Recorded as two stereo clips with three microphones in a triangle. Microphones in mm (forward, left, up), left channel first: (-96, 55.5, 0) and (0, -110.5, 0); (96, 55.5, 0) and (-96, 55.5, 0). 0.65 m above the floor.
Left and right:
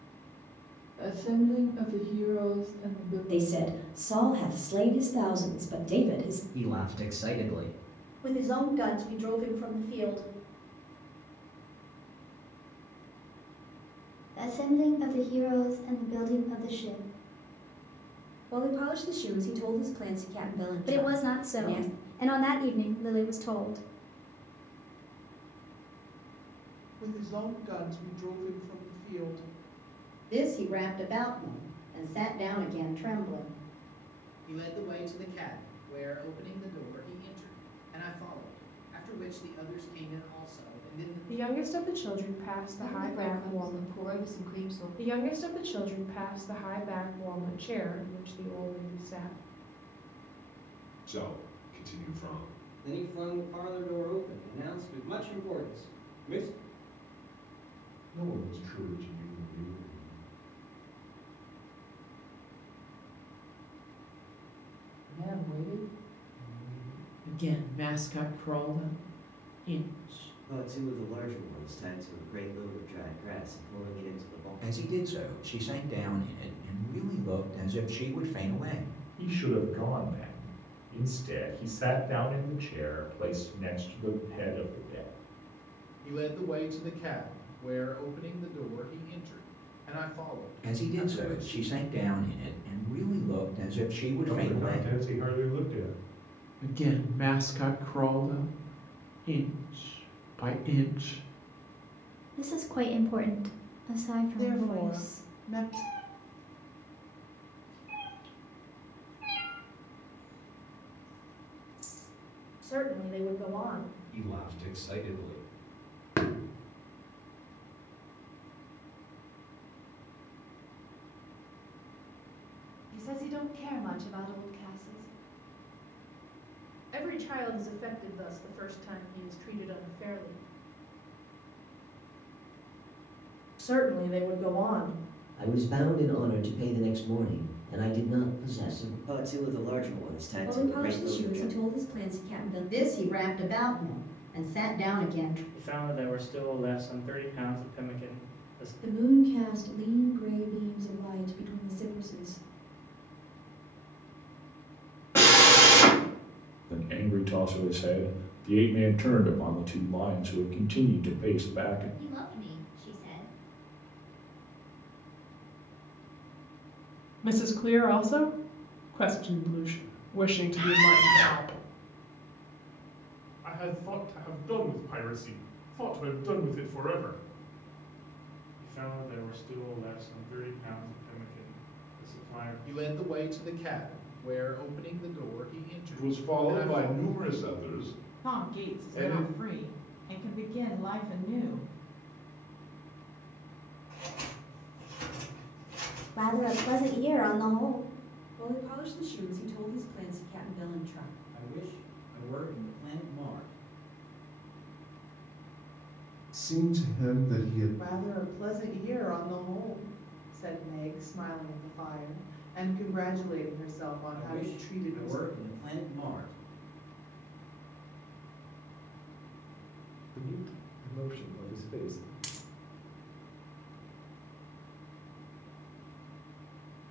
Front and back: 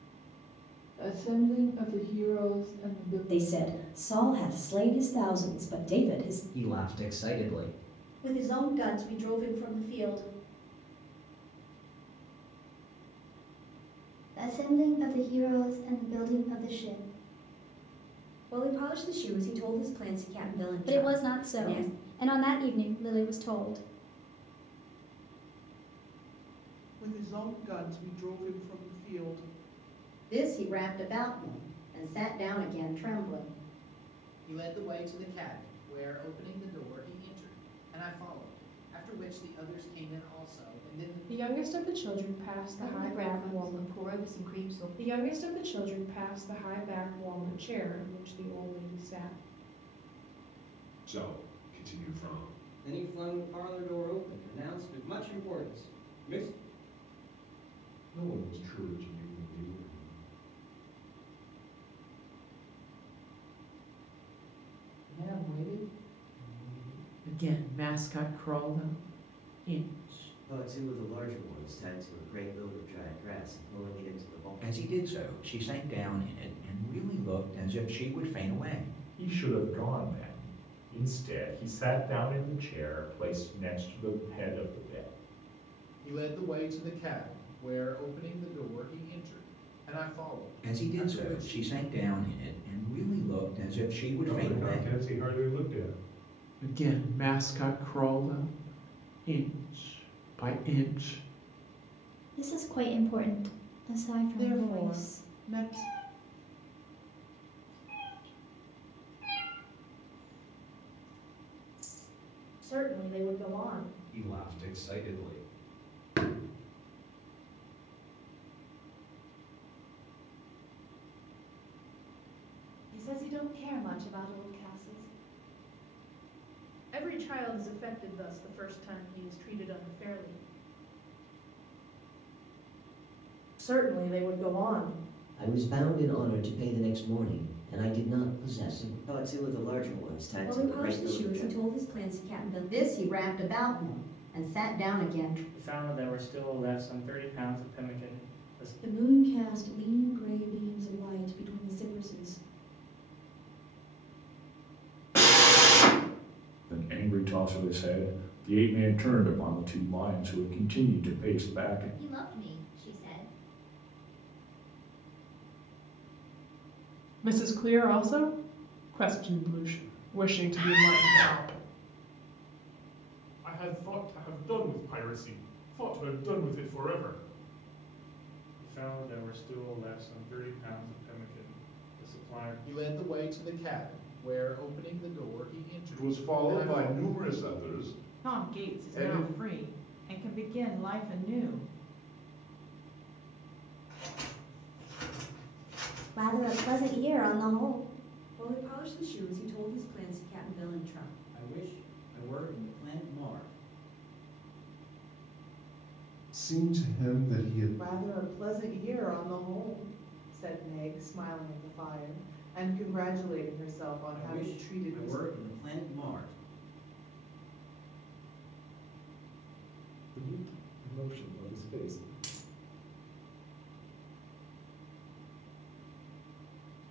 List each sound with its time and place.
1.0 s a woman speaking: 25° right, 1.4 m
3.3 s a woman speaking: 40° right, 1.0 m
6.5 s a man speaking: 20° right, 0.5 m
8.2 s a woman speaking: 40° left, 1.0 m
14.4 s a woman speaking: 160° left, 0.9 m
18.5 s a woman speaking: 120° right, 0.8 m
20.9 s a woman speaking: 55° left, 0.6 m
27.0 s a woman speaking: 115° right, 0.7 m
30.3 s a woman speaking: 25° right, 1.5 m
34.5 s a man speaking: 115° left, 1.1 m
41.3 s a woman speaking: straight behind, 0.5 m
42.8 s a woman speaking: 110° left, 0.7 m
45.0 s a woman speaking: 160° right, 0.8 m
51.1 s a man speaking: 145° left, 0.9 m
52.8 s a man speaking: 20° right, 1.5 m
58.1 s a man speaking: 55° right, 1.9 m
65.1 s a woman speaking: 10° right, 1.7 m
67.2 s a woman speaking: 105° left, 0.7 m
70.5 s a man speaking: 15° right, 1.5 m
74.6 s a man speaking: 110° right, 0.7 m
79.2 s a man speaking: 60° right, 1.9 m
86.0 s a man speaking: 45° left, 0.6 m
90.6 s a man speaking: 25° right, 1.5 m
94.3 s a man speaking: 15° right, 1.8 m
96.6 s a woman speaking: 60° left, 0.6 m
102.4 s a woman speaking: 15° left, 0.6 m
104.3 s a woman speaking: 165° left, 0.5 m
105.7 s a cat meowing: 70° right, 1.0 m
112.6 s a woman speaking: 175° right, 1.0 m
114.1 s a man speaking: 60° right, 1.4 m
116.2 s tapping: 160° right, 0.6 m
122.9 s a woman speaking: 155° right, 1.0 m
126.9 s a woman speaking: 115° right, 0.8 m
133.6 s a woman speaking: 105° left, 1.1 m
135.4 s a man speaking: 25° right, 2.0 m
139.1 s a man speaking: 40° right, 0.6 m
140.4 s a woman speaking: 45° right, 1.9 m
142.7 s a woman speaking: 105° left, 1.7 m
145.5 s a man speaking: 110° left, 1.2 m
148.8 s a woman speaking: 50° right, 1.4 m
155.2 s a drill: 60° left, 0.8 m
156.7 s a man speaking: 105° left, 1.2 m
162.0 s a woman speaking: 35° right, 1.8 m
167.2 s a woman speaking: 140° left, 0.5 m
170.6 s a scream: 80° left, 1.3 m
173.4 s a man speaking: 40° left, 1.1 m
178.6 s a man speaking: 30° right, 1.4 m
182.7 s a man speaking: 20° left, 0.7 m
185.9 s a man speaking: 65° left, 0.9 m
188.2 s a woman speaking: 100° left, 0.6 m
193.9 s scissors: 25° right, 1.7 m
196.2 s a woman speaking: 150° left, 0.6 m
198.4 s a woman speaking: 80° left, 1.0 m
201.3 s a man speaking: 35° right, 1.7 m
206.3 s a man speaking: 55° left, 0.7 m
207.8 s a woman speaking: 105° left, 1.2 m
214.1 s a man speaking: 40° right, 1.5 m
220.1 s a man speaking: 160° right, 0.6 m
222.2 s a dropped coin: 150° right, 0.5 m